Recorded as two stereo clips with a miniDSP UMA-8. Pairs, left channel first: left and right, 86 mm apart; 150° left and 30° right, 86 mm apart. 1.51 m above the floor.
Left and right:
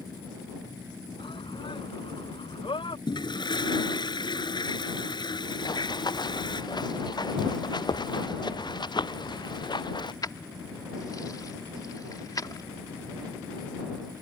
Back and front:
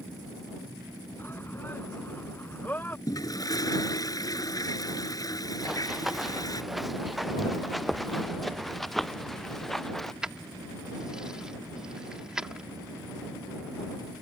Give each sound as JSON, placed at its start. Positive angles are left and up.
{"t": 1.2, "sound": "a shout", "azimuth_deg": 85}
{"t": 3.1, "sound": "a toilet flushing", "azimuth_deg": 110}
{"t": 5.6, "sound": "running footsteps", "azimuth_deg": 55}
{"t": 10.2, "sound": "keys jangling", "azimuth_deg": 50}